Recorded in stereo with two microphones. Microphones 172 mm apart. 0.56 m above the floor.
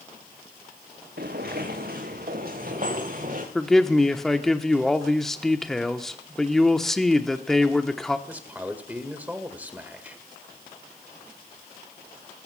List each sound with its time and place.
1.2 s footsteps: 65° right (ahead or behind), 3 m; by 3.5 s 50° right (ahead or behind), 4 m
3.5 s a man speaking: centre (ahead or behind), 1.0 m
8.3 s a man speaking: 10° right (ahead or behind), 1.8 m